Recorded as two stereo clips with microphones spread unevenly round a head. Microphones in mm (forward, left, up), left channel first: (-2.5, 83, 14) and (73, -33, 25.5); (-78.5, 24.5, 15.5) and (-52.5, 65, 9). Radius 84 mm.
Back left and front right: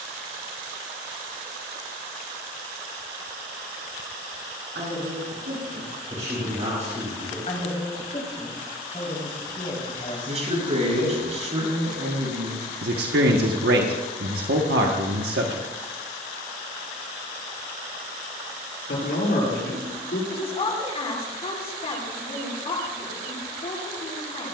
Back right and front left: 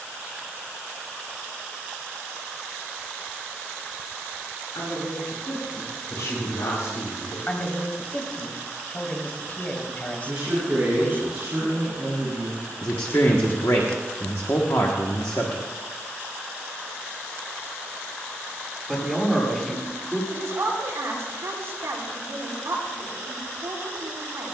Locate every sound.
4.8 s a woman speaking: 85° right, 8 m; by 6.0 s 90° right, 8.5 m
6.1 s a man speaking: 110° right, 4 m
7.5 s a woman speaking: straight behind, 3.5 m
10.2 s a man speaking: 15° right, 6.5 m
12.8 s a man speaking: 70° right, 1.1 m
18.9 s a man speaking: 145° left, 8 m
20.3 s a woman speaking: 80° left, 8 m